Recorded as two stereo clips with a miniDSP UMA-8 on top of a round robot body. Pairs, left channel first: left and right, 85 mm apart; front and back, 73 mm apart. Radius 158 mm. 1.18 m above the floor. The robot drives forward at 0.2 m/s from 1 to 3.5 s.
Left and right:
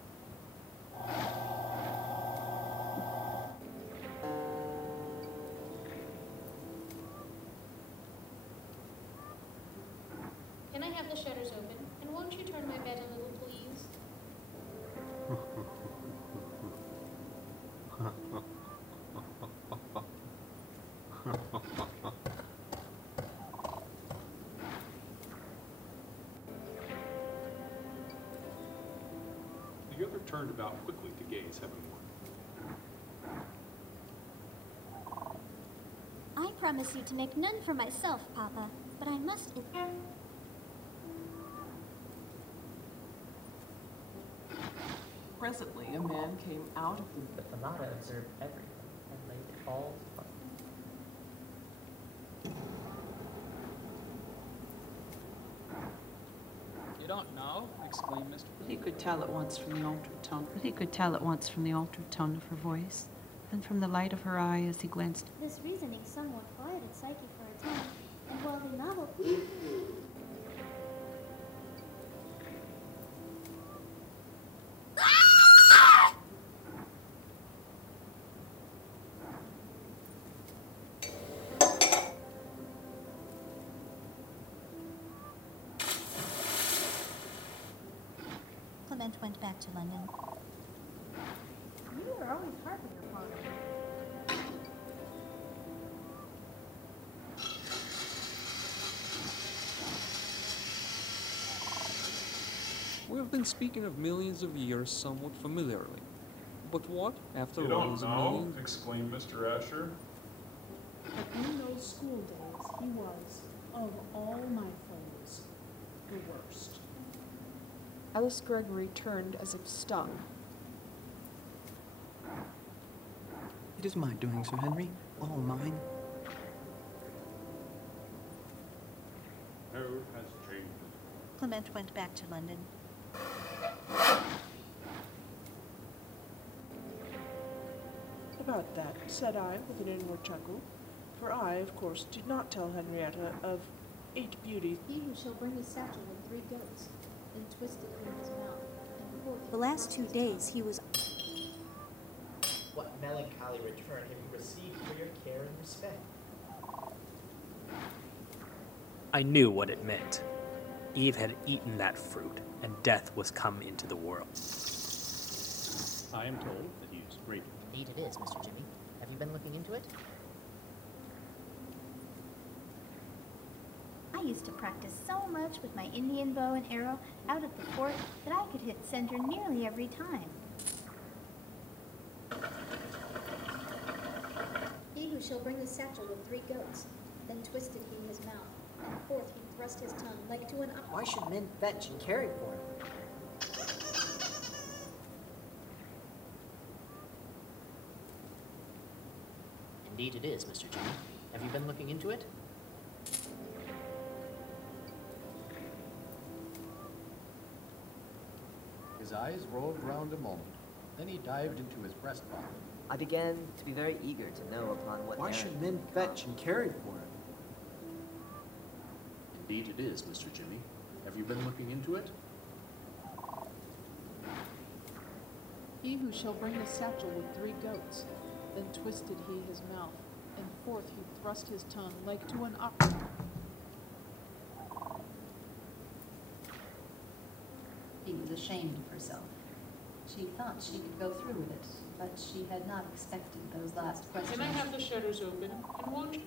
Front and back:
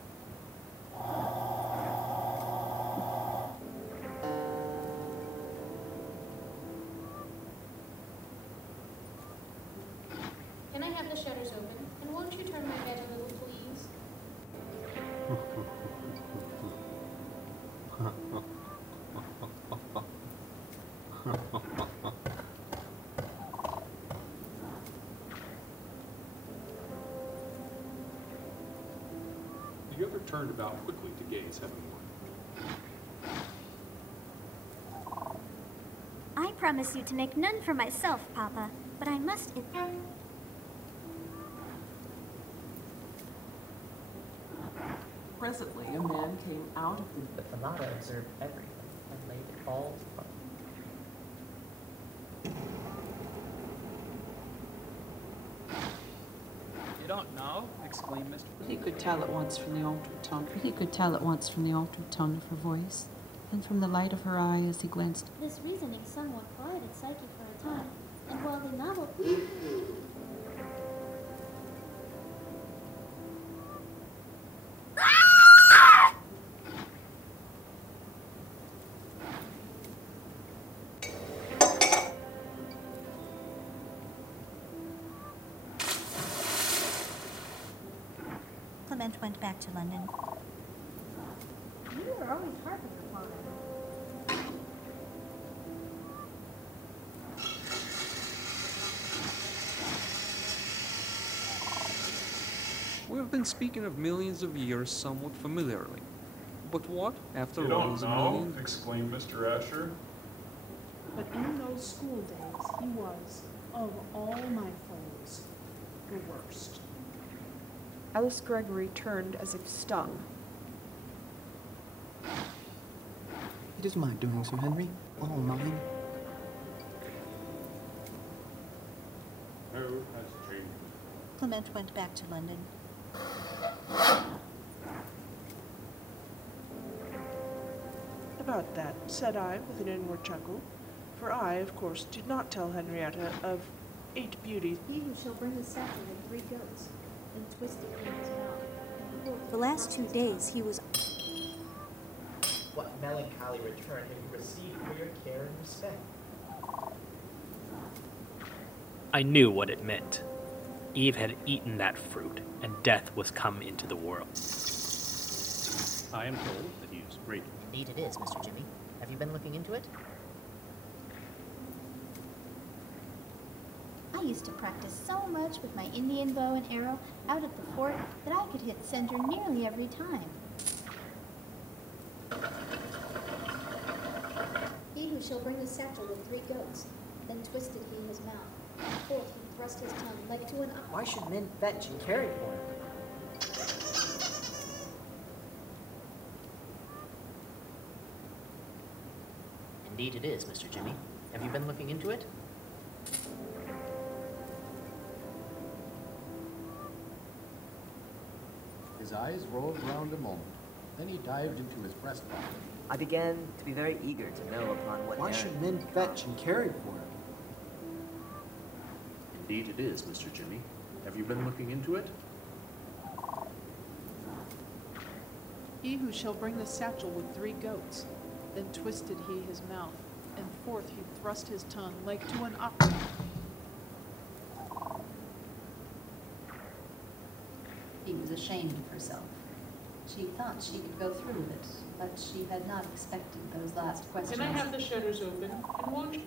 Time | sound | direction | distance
4.2 | a guitar | 150° right | 3 m
10.7 | a woman speaking | 60° left | 6 m
15.3 | laughter | 170° right | 0.7 m
21.3 | footsteps | 115° left | 3.5 m
29.9 | a man speaking | 165° left | 5 m
36.4 | a woman speaking | 115° right | 1.1 m
39.7 | a violin | 80° left | 1.6 m
45.4 | a woman speaking | 45° left | 3 m
47.4 | a man speaking | 155° right | 3 m
52.4 | an explosion | 140° right | 7 m
57.0 | a man speaking | 120° left | 1.5 m
58.6 | a woman speaking | 175° right | 3.5 m
60.5 | a woman speaking | 15° left | 0.8 m
65.4 | a woman speaking | 40° left | 4 m
69.2 | a blender | 85° left | 9.5 m
75.0 | a scream | 65° left | 0.5 m
81.0 | cutlery clinking | 80° left | 1.8 m
85.8 | a splash | 95° left | 5 m
88.9 | a woman speaking | 120° right | 1.1 m
91.9 | a woman speaking | 140° left | 2.5 m
94.3 | a thud | 55° left | 7 m
97.4 | a blender | 130° left | 8 m
103.1 | a man speaking | 95° left | 0.7 m
107.6 | a man speaking | 145° left | 6.5 m
111.2 | a woman speaking | 90° left | 1.9 m
118.1 | a woman speaking | 115° left | 1.1 m
123.8 | a man speaking | 175° right | 1.2 m
129.7 | a man speaking | 175° left | 3 m
131.4 | a woman speaking | 170° right | 0.9 m
133.1 | sawing | 35° left | 1.0 m
138.4 | a woman speaking | 85° left | 1.3 m
144.9 | a woman speaking | 125° left | 3 m
149.5 | a woman speaking | 45° left | 0.7 m
150.9 | breaking glass | 65° left | 10 m
152.8 | a man speaking | 75° left | 6.5 m
159.1 | a man speaking | 60° left | 0.6 m
164.3 | frying | 145° right | 7 m
166.1 | a man speaking | 95° left | 1.1 m
167.6 | a man speaking | 135° right | 1.1 m
174.1 | a woman speaking | 160° left | 2.5 m
180.6 | a rattle | 160° right | 4.5 m
182.3 | boiling | 175° left | 9 m
184.9 | a woman speaking | 40° left | 4.5 m
190.9 | a man speaking | 60° left | 2.5 m
193.4 | a squeak | 165° left | 6 m
199.8 | a man speaking | 75° left | 2 m
203.1 | a rattle | 70° left | 3 m
209.0 | a man speaking | 45° left | 1.8 m
212.9 | a man speaking | 130° left | 1.3 m
215.2 | a man speaking | 175° right | 3 m
219.3 | a man speaking | 120° left | 3.5 m
225.8 | a woman speaking | 90° left | 1.0 m
232.8 | knocking | 35° left | 0.6 m
238.1 | a woman speaking | 170° left | 9.5 m
244.3 | a woman speaking | 75° left | 6 m